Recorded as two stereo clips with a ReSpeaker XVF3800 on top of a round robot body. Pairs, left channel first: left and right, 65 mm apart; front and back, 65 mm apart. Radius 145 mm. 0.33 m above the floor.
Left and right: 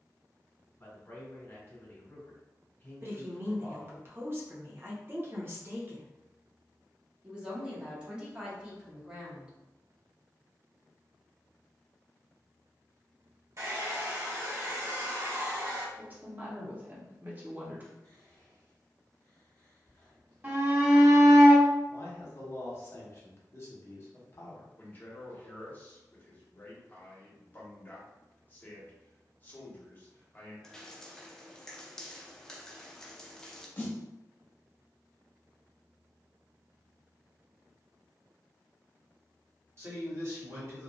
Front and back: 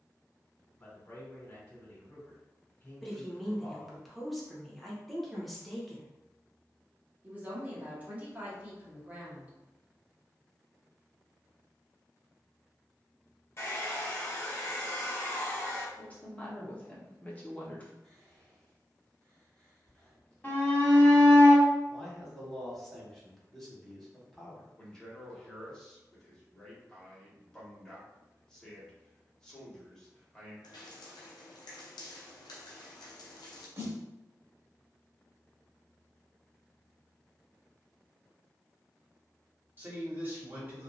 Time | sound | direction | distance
0.8 | a man speaking | 45° left | 1.5 m
3.0 | a woman speaking | 90° right | 1.2 m
7.2 | a woman speaking | 150° right | 1.5 m
13.6 | a hair dryer | 50° right | 1.4 m
16.0 | a woman speaking | 50° right | 1.3 m
18.0 | whispering | 40° left | 1.2 m
20.4 | a shout | 45° right | 1.9 m
21.9 | a man speaking | 80° left | 1.3 m
24.8 | a man speaking | 70° left | 1.4 m
30.6 | dripping | 10° left | 0.6 m
33.8 | a snare drum | 140° left | 1.2 m
39.8 | a man speaking | 125° right | 1.8 m